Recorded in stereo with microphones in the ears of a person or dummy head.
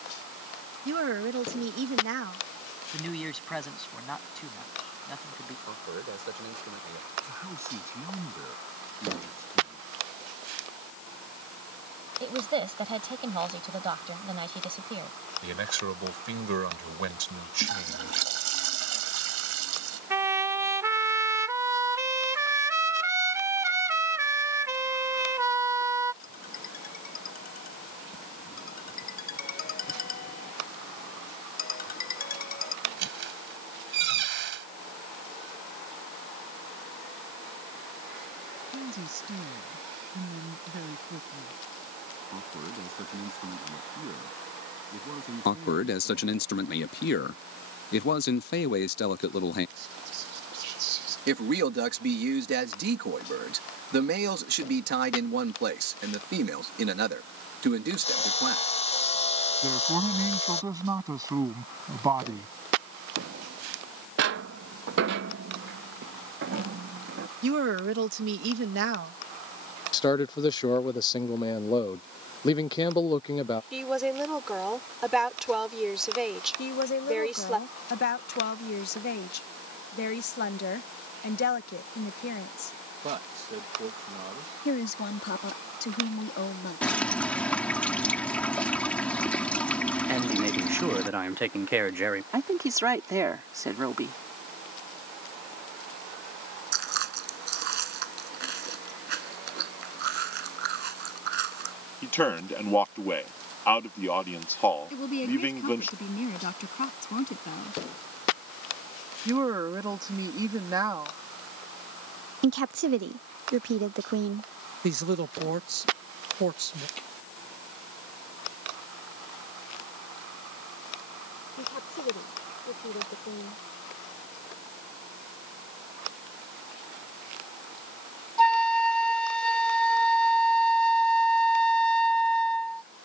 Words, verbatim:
You are a riddle to me even now. The New Year's presents were not too much. Nothing could be offered as such an instrument may. The house is yonder. It was this that had taken Halsey to the doctor the night he disappeared. The inexorable finger on her went knee changed. Halsey stared, and then very quickly. Awkward as such an instrument may appear, it was in Awkward as such an instrument may appear, it was in Feiwei's delicate little hands. If real ducks be used as decoy birds, the males should be tied in one place and the females in another, to induce them to clash. Therefore an angel does not assume a body. You are a riddle to me even now. Started for the shore with a single-man load, leaving Campbell looking about. He was a little girl, about twelve years of age. He was a little Very girl, about twelve years of age, very slender and delicate in appearance. But, said Fortunatus, here is one, Papa, to whom we owe much. And making sure that I am taking care of Jerry. I think he's right there, said Roby. He turned and walked away, out of the audience hall, it will be a leaving great comfort to be near Doctor Crofts, won't it, Belle? You are a riddle to me even now. In captivity, repeated the Queen. These little ports, Portsmouth. In captivity, repeated the Queen.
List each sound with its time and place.
0.8 s a woman speaking: 80° right
2.9 s a man speaking: 5° left (ahead or behind)
5.7 s a man speaking: 80° right
7.3 s a man speaking: 15° right (ahead or behind)
12.2 s a woman speaking: 25° right (ahead or behind)
15.4 s a man speaking: 75° right (ahead or behind)
17.6 s a toilet flushing: 90° right
20.1 s a trumpet: 15° right (ahead or behind)
26.2 s a ringtone: 50° left (ahead or behind)
32.9 s a squeak: 70° right (ahead or behind)
38.7 s a woman speaking: 55° right (ahead or behind)
42.3 s a man speaking: 35° right (ahead or behind)
45.5 s a man speaking: 60° left (ahead or behind)
49.8 s whispering: 65° right (ahead or behind)
51.3 s a man speaking: 65° right (ahead or behind)
58.0 s hammering: 30° left (ahead or behind)
59.6 s a man speaking: 20° right (ahead or behind)
63.2 s footsteps: 75° right (ahead or behind); by 67.3 s 65° right (ahead or behind)
67.4 s a woman speaking: 70° right (ahead or behind)
69.9 s a man speaking: 25° left (ahead or behind)
73.7 s a woman speaking: centre (ahead or behind)
76.6 s a woman speaking: 55° left (ahead or behind)
83.0 s a man speaking: 40° right (ahead or behind)
84.7 s a woman speaking: 55° left (ahead or behind)
86.8 s dripping: 5° left (ahead or behind)
90.1 s a man speaking: 10° right (ahead or behind)
92.3 s a woman speaking: 15° right (ahead or behind)
96.7 s chewing: 60° right (ahead or behind)
102.0 s a man speaking: 15° left (ahead or behind)
104.9 s a woman speaking: 40° left (ahead or behind)
109.2 s a woman speaking: 20° right (ahead or behind)
112.4 s a woman speaking: 65° right (ahead or behind)
114.8 s a man speaking: 65° right (ahead or behind)
117.0 s a snare drum: 5° left (ahead or behind)
121.6 s a woman speaking: 75° left (ahead or behind)
128.4 s a flute: 5° left (ahead or behind)